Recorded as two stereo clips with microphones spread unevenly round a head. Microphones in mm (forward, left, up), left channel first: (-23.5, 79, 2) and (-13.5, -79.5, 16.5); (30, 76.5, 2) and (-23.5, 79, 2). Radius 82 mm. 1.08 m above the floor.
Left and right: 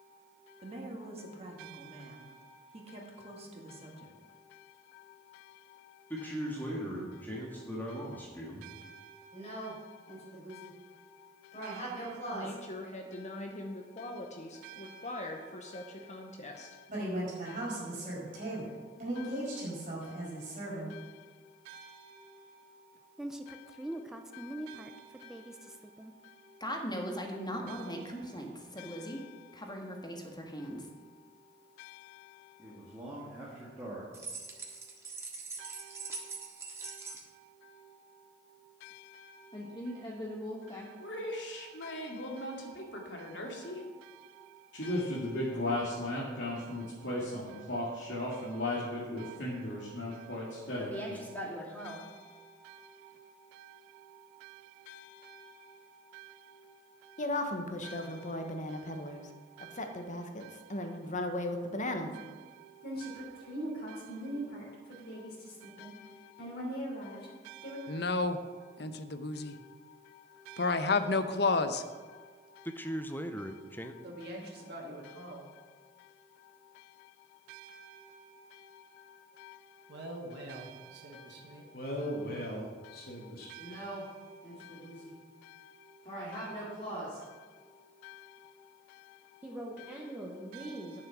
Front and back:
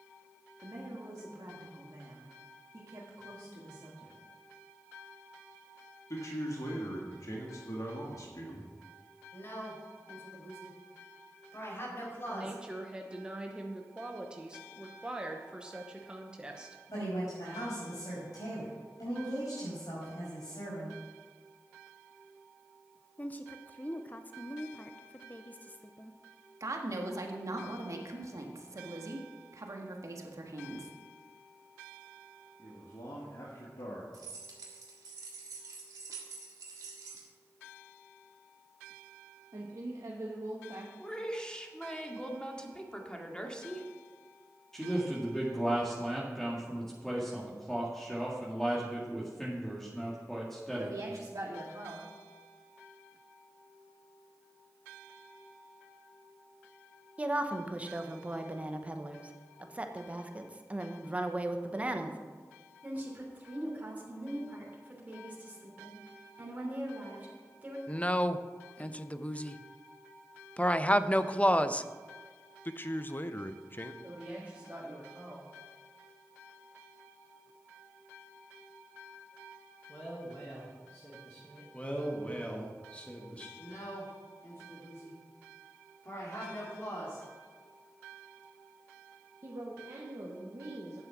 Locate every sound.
0.6 s a woman speaking: 140° right, 2 m
6.1 s a man speaking: 15° left, 1.7 m
9.3 s a woman speaking: 40° left, 4.5 m
12.3 s a woman speaking: 110° left, 0.9 m
16.9 s a woman speaking: 40° right, 4.5 m
23.2 s a woman speaking: 10° left, 0.6 m
26.6 s a woman speaking: 160° left, 1.6 m
32.6 s a man speaking: 10° right, 2 m
34.1 s keys jangling: 160° right, 1.5 m
39.5 s a woman speaking: 155° left, 1.3 m
41.0 s a woman speaking: 70° left, 2 m
44.7 s a man speaking: 80° left, 2 m
50.8 s a woman speaking: 175° left, 2.5 m
57.2 s a woman speaking: 120° left, 1.1 m
62.8 s a woman speaking: 115° left, 3 m
67.9 s a woman speaking: 65° left, 0.6 m
72.7 s a man speaking: 30° left, 0.6 m
74.0 s a woman speaking: 110° right, 2.5 m
79.9 s a man speaking: 70° right, 1.5 m
81.7 s a man speaking: 65° left, 1.8 m
83.6 s a woman speaking: 35° left, 3 m
89.4 s a woman speaking: 170° right, 1.1 m